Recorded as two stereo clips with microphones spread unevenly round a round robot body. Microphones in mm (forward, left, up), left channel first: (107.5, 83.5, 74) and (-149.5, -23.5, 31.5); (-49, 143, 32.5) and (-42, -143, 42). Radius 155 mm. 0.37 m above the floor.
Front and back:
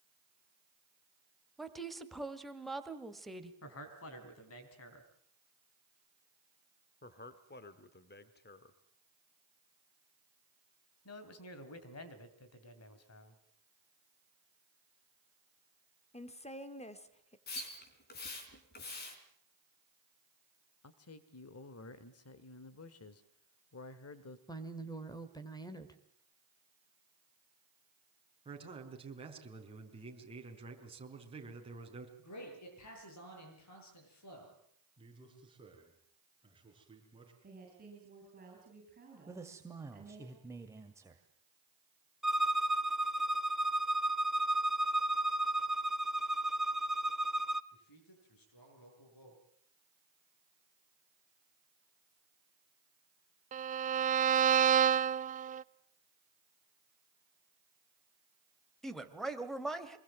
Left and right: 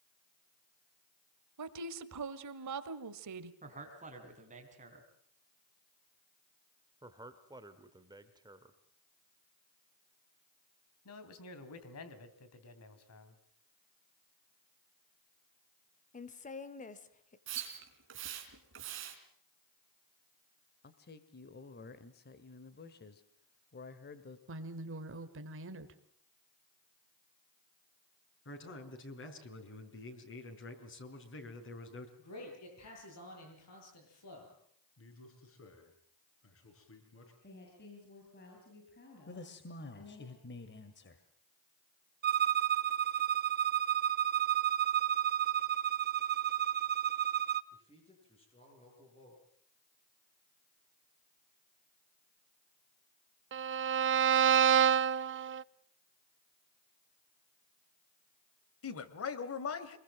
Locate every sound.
1.6 s a woman speaking: 70° right, 1.6 m
3.6 s a man speaking: 20° right, 4 m
7.0 s a man speaking: 20° right, 1.5 m
11.1 s a man speaking: 55° left, 3 m
16.1 s a woman speaking: 80° left, 1.5 m
17.5 s a splash: 35° right, 3.5 m
20.8 s a man speaking: 50° left, 1.4 m
24.5 s a woman speaking: 55° right, 1.6 m
28.4 s a man speaking: 135° left, 4.5 m
32.2 s a man speaking: 50° left, 9 m
35.0 s a man speaking: 130° left, 6 m
37.4 s a woman speaking: 145° left, 8.5 m
39.3 s a man speaking: 130° left, 1.9 m
42.2 s a violin: 85° right, 0.6 m
47.7 s a man speaking: 20° left, 8.5 m
53.5 s a violin: 120° right, 0.5 m
58.8 s a man speaking: 115° left, 2 m